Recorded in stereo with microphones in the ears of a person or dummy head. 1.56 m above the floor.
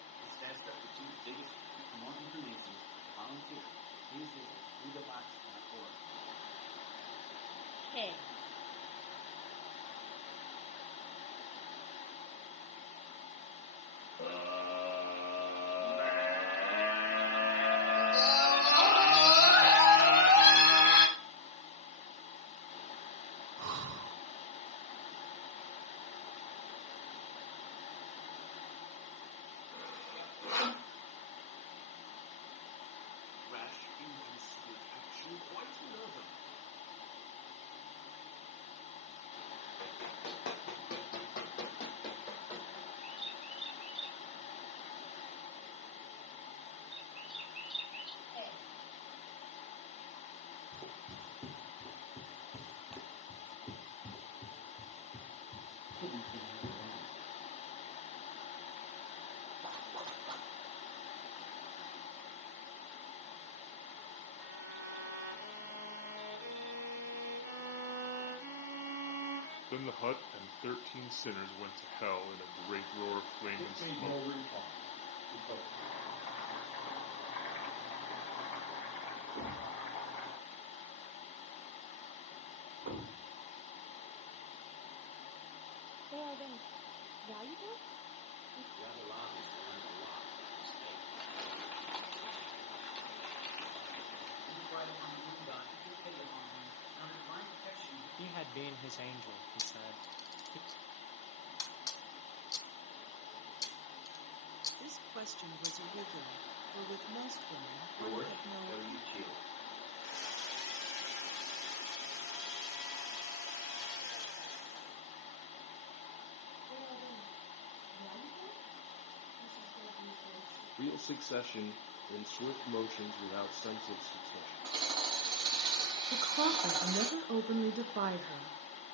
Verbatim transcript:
To test up the two biggest, for more information, to volunteer, please visit through the box dot org. Hey. Then the hut and thirteen sinners went to hell in a great roar of flame and smoke. They are then valuable? The other lobbies learned a lot from mistakes. He cried upon the moon god to take pity upon him. On his divine protection, he had been his angel, he said. This question was irregular, for with most women, one had no... What are you killed? Real succession in swift motions without sense of succession. The coffin never openly defied her.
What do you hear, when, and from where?
0.2 s a man speaking: 15° right (ahead or behind), 3.5 m; by 1.8 s 45° right (ahead or behind), 3 m
1.9 s a man speaking: 5° left (ahead or behind), 2 m
7.8 s a woman speaking: 5° left (ahead or behind), 1.0 m
14.2 s a scream: 60° left (ahead or behind), 5 m
23.6 s breathing: 70° right (ahead or behind), 0.6 m
29.7 s sawing: 20° left (ahead or behind), 6.5 m
33.5 s a man speaking: 50° left (ahead or behind), 2 m
39.8 s running footsteps: 65° left (ahead or behind), 4 m; by 42.9 s 10° left (ahead or behind), 2.5 m
43.0 s a bird: centre (ahead or behind), 5 m
48.2 s a woman speaking: 20° left (ahead or behind), 6.5 m
50.7 s footsteps: 25° right (ahead or behind), 2.5 m; by 57.0 s 25° left (ahead or behind), 5 m
56.0 s a man speaking: 45° left (ahead or behind), 2.5 m
59.6 s a zipper: 25° right (ahead or behind), 0.8 m
64.4 s a violin: 45° right (ahead or behind), 2.0 m
69.7 s a man speaking: 45° left (ahead or behind), 0.5 m
73.6 s a man speaking: 45° left (ahead or behind), 4 m
75.7 s boiling: 30° left (ahead or behind), 2 m
79.3 s a thud: 55° right (ahead or behind), 1.9 m
86.1 s a woman speaking: 10° right (ahead or behind), 0.6 m
88.8 s a man speaking: 30° right (ahead or behind), 3.5 m
91.1 s crumpling: 5° left (ahead or behind), 1.8 m
94.4 s a man speaking: 50° left (ahead or behind), 3 m
98.2 s a man speaking: 60° left (ahead or behind), 0.6 m
99.6 s a camera shutter: 20° left (ahead or behind), 1.0 m
104.8 s a woman speaking: 60° right (ahead or behind), 0.8 m
108.0 s a man speaking: 30° left (ahead or behind), 2.5 m
109.9 s a blender: 50° left (ahead or behind), 3 m
116.7 s a woman speaking: 75° left (ahead or behind), 2.5 m
120.8 s a man speaking: 60° left (ahead or behind), 0.6 m
124.6 s hammering: 25° right (ahead or behind), 2 m
126.1 s a woman speaking: 40° right (ahead or behind), 0.8 m